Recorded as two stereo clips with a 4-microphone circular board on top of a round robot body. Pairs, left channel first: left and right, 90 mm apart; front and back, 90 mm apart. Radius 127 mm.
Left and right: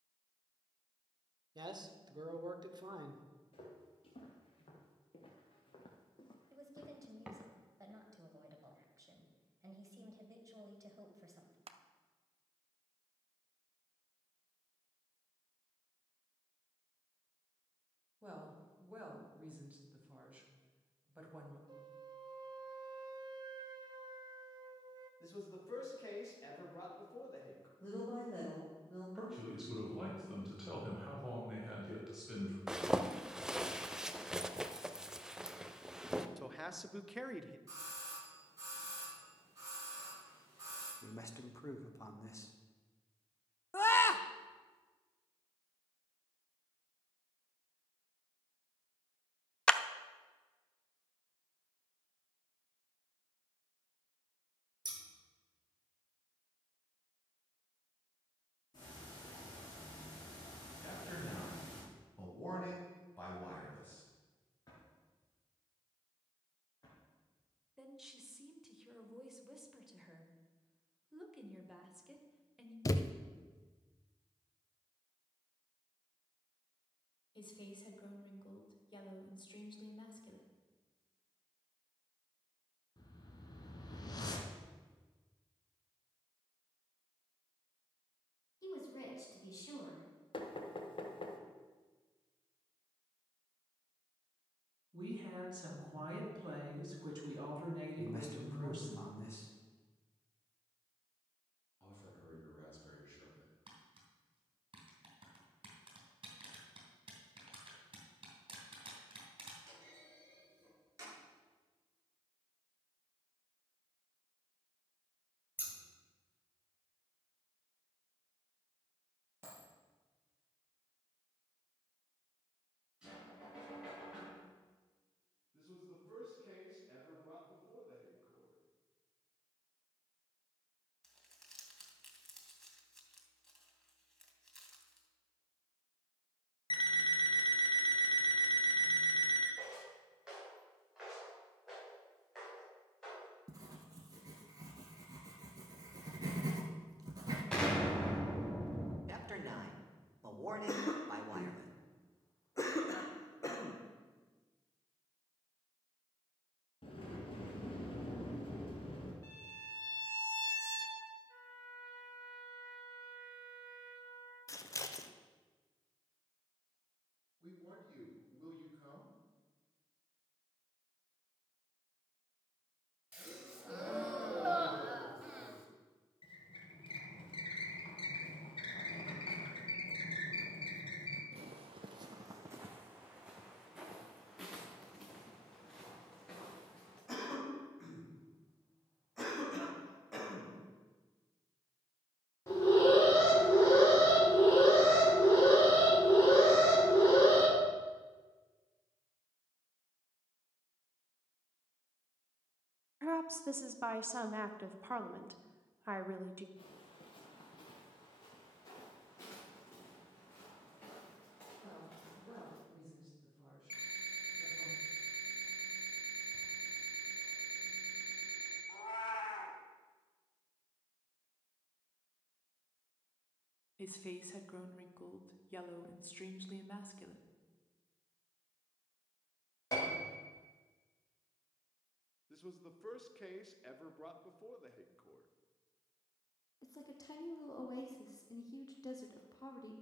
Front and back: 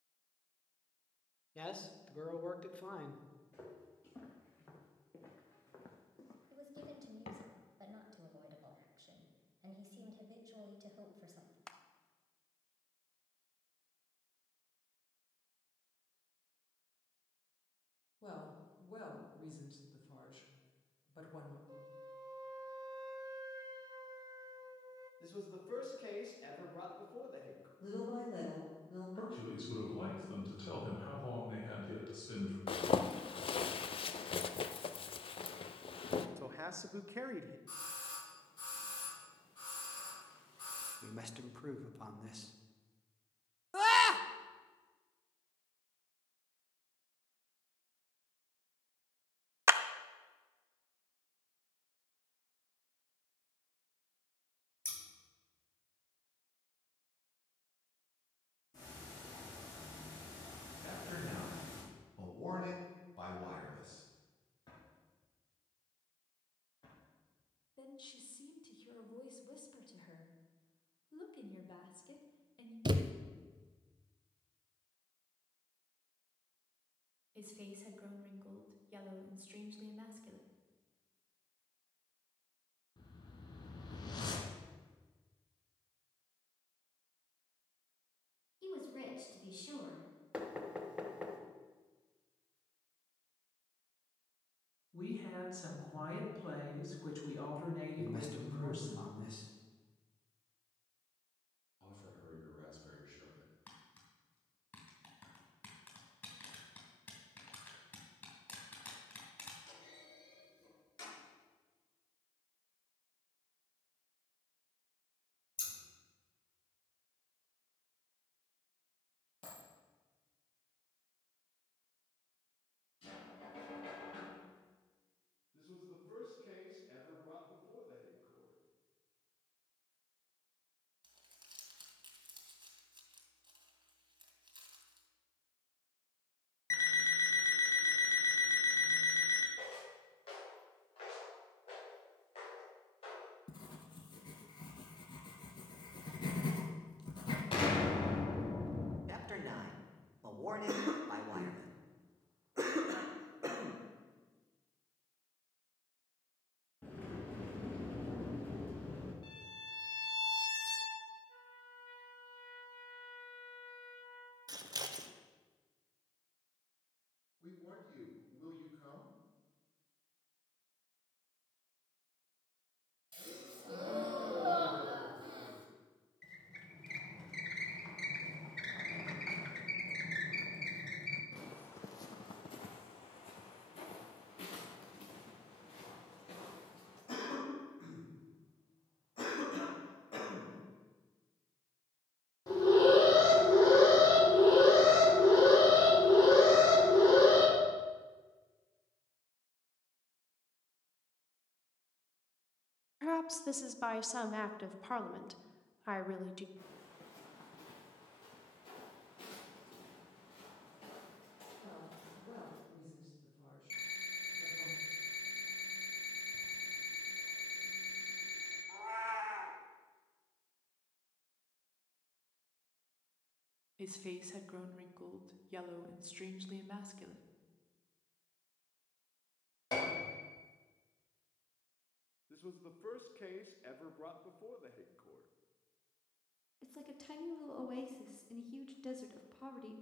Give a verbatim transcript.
Yes, the girl worked it fine. He was given to music, but not to avoidable action, and he seemed habitually to hope for something. Well, well, reasoned Lafarge, but one... This was the first case ever brought before the Hague. Little by little, little... Hercules would have liked them to tell him how long they had yet to spin for. So Hassebu carried him. We must improve upon this. By wireless. Then she seemed to hear a voice whisper to her, "Look in your basket and..." His face had grown wrinkled, yellow, and strangely emasculate. He was rich, to be sure. We had some quiet plays which we alternated with improve on this. Offer her your raspberry sherbet. This was the first case ever brought before the Hague Court. Chapter nine. A Warning by Wireless. We warned you. Will you come? Perhaps this is by some act of Parliament. I really do. Well, well, reasons Lafarge. His face had grown wrinkled, yellow, and strangely emasculate. This was the first case ever brought before the Hague Court. It's like a tiny little oasis in a huge desert of poverty.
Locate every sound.
1.6 s a man speaking: 75° right, 1.2 m
3.5 s footsteps: 70° left, 4 m; by 7.5 s 40° right, 0.5 m
6.5 s a woman speaking: 135° right, 2 m
11.7 s crushing: 80° right, 0.6 m
18.2 s a woman speaking: 15° right, 2.5 m
21.7 s a flute: 130° right, 0.8 m
25.2 s a man speaking: 35° left, 3.5 m
27.8 s a woman speaking: 20° left, 2.5 m
29.1 s a man speaking: 5° right, 2.5 m
32.7 s a zipper: 5° right, 0.7 m
36.4 s a man speaking: 175° right, 0.9 m
37.7 s a doorbell: 35° right, 5 m
41.0 s a man speaking: 95° left, 1.3 m
43.7 s a scream: 85° left, 0.9 m
49.7 s a clap: 160° left, 0.6 m
54.9 s scissors: 60° right, 2 m
58.7 s ticking: 45° left, 5 m
60.8 s a man speaking: 20° left, 2.5 m
64.7 s a drawer: 40° left, 4 m
67.8 s a woman speaking: 5° right, 1.8 m
72.8 s a thud: 145° left, 0.6 m
77.3 s a woman speaking: 110° left, 2 m
83.0 s a whoosh: 45° left, 1.1 m
88.6 s a woman speaking: 40° left, 3.5 m
90.3 s knocking: 100° left, 1.3 m
94.9 s a woman speaking: 50° right, 3.5 m
98.0 s a man speaking: 30° left, 3 m
101.8 s a man speaking: 25° left, 5 m
103.7 s tapping: 70° right, 3 m
109.7 s a clunk: 35° right, 6.5 m
115.6 s scissors: 20° right, 2.5 m
119.4 s a dropped coin: 25° right, 4.5 m
123.0 s knocking: 10° right, 5.5 m
125.5 s a man speaking: 10° right, 4.5 m
131.0 s crumpling: 175° left, 2.5 m
136.7 s an alarm clock: 60° left, 1.6 m
139.6 s footsteps: 10° right, 5.5 m; by 143.3 s 10° left, 5.5 m
143.5 s writing: 40° right, 1.4 m
147.5 s an explosion: 10° left, 2.5 m
149.1 s a man speaking: 135° right, 2.0 m
150.7 s a cough: 135° left, 1.2 m
156.8 s a sliding door: 70° left, 2.5 m
159.2 s a violin: 30° left, 2.5 m
161.3 s a trumpet: straight ahead, 3 m
164.5 s scissors: 140° left, 0.9 m
167.4 s a man speaking: 50° right, 5 m
173.1 s a gasp: 160° right, 2.5 m
176.2 s a squeak: 85° left, 1.4 m
181.3 s footsteps: 85° right, 0.8 m; by 187.0 s 10° left, 4 m
187.1 s a cough: straight ahead, 3.5 m
192.5 s an alarm: 35° left, 3.5 m
203.0 s a woman speaking: 95° right, 0.9 m
206.6 s footsteps: 65° left, 3 m; by 212.6 s 10° left, 6 m
211.6 s a woman speaking: 5° right, 4.5 m
213.7 s an alarm clock: 15° right, 3 m
218.7 s a cat meowing: 115° left, 1.9 m
223.8 s a woman speaking: 120° left, 1.1 m
229.7 s a piano: 40° left, 2.5 m
232.3 s a man speaking: 10° left, 0.9 m
236.6 s a woman speaking: 80° left, 1.2 m